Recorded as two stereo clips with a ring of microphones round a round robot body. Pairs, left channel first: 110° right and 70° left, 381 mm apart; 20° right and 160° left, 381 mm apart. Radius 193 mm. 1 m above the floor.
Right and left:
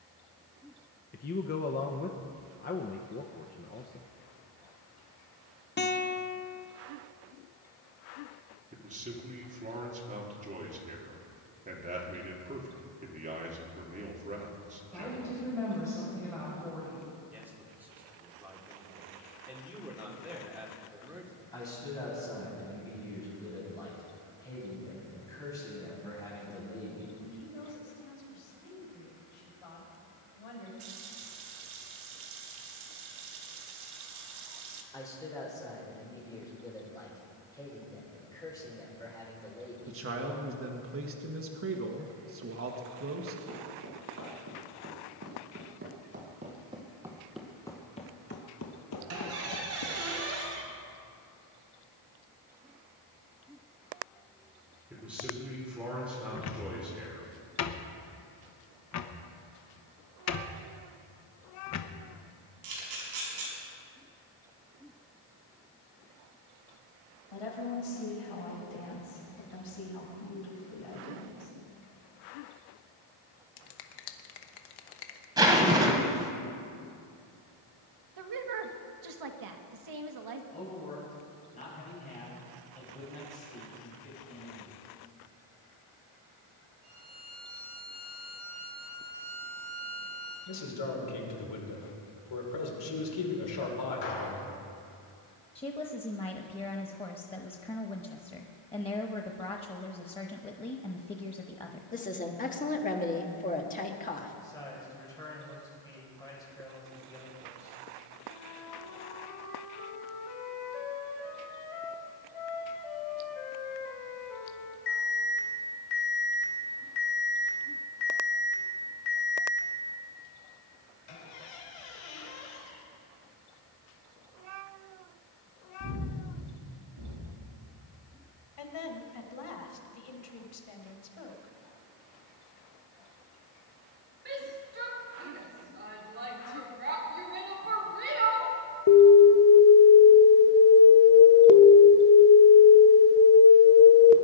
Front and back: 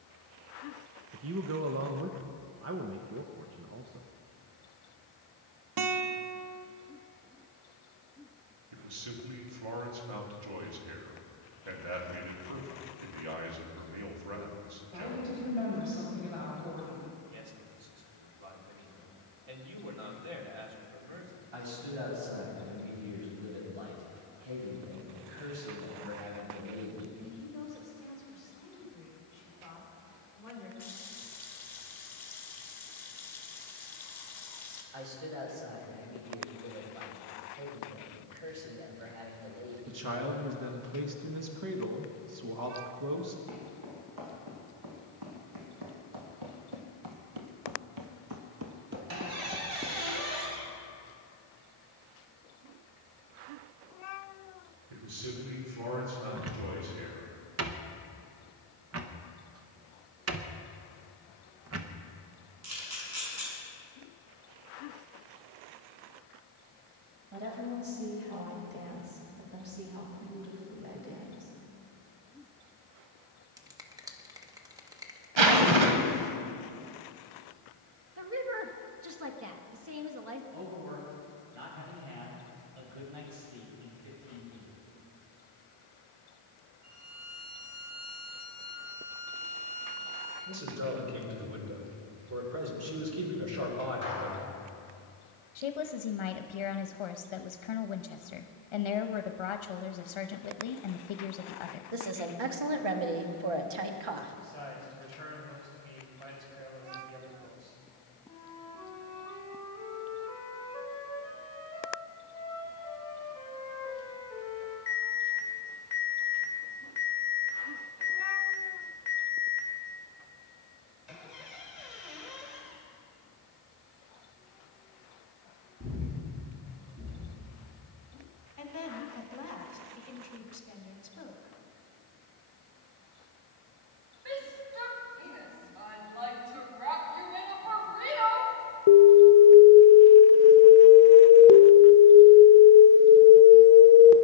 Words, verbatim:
If you will go along with me, I will make your fortune also. It was simply Florence Mountjoy's hair, and that made it perfect in the eyes of her male friends. I need to remember something about Courtney. Yes, little sister, replied the king, and you were not there afterwards. I stood outside between the years of livid light, hating them and cursing them for having obeyed me. He knows it stands for slavery, she thought, wondering. I stood outside between the years of livid light, hating them and cursing them for having delayed me. The child was then placed in his cradle, swathed close. It was simply Florence Mountjoy's hair. Let everyone see how I dance. Let them see how beautifully I dance. The river, just like that, the same as a life. Overwork, not having had a good night's sleep in fifteen years. Missus Darling came to the window. For a present, she was keeping a sharp eye on Colonel. Shapeless as he might appear on his horse, that was Colonel Winchester, and there were the broad shoulders of Sergeant Whitley and the figures of the other. This is an excellent remedy for a tight cough. Besides, his return looks to be quite as credible as the other horse. And then, at last, the intrigue spending spoke. Mister Penis, I'd like to wrap you in a burrito!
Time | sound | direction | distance
1.1 | a man speaking | 170° right | 0.8 m
5.8 | a guitar | 175° right | 0.8 m
8.7 | a man speaking | 140° left | 2 m
14.9 | a woman speaking | 165° left | 5.5 m
17.3 | a man speaking | 155° left | 2.5 m
21.5 | a man speaking | 165° left | 6 m
27.2 | a woman speaking | 120° right | 4 m
30.8 | a running tap | 60° left | 2 m
34.9 | a man speaking | 165° left | 4 m
39.9 | a man speaking | 120° left | 1.3 m
43.5 | footsteps | 120° left | 4.5 m
49.1 | a squeak | 120° left | 2.5 m
54.9 | a man speaking | 155° left | 3.5 m
56.4 | a cupboard door | 155° right | 0.9 m
62.6 | a camera shutter | 105° left | 5 m
67.3 | a woman speaking | 140° right | 6 m
73.6 | a finger snap | 125° right | 1.1 m
75.4 | a zipper | 145° left | 1.7 m
78.2 | a woman speaking | 105° left | 1.5 m
80.5 | a man speaking | 175° left | 6.5 m
86.8 | a violin | 95° left | 4 m
90.5 | a man speaking | 150° right | 3.5 m
94.0 | a gunshot | 140° right | 5.5 m
95.5 | a woman speaking | 35° right | 0.9 m
101.9 | a woman speaking | 175° left | 1.5 m
104.4 | a man speaking | 165° left | 5 m
108.3 | a flute | 100° right | 3.5 m
114.9 | an alarm | 105° right | 2.5 m
121.1 | a squeak | 115° right | 3 m
125.8 | breathing | 95° left | 7 m
128.6 | a woman speaking | 95° right | 2.5 m
134.2 | a shout | 130° left | 3.5 m
138.9 | an alarm | 65° right | 0.8 m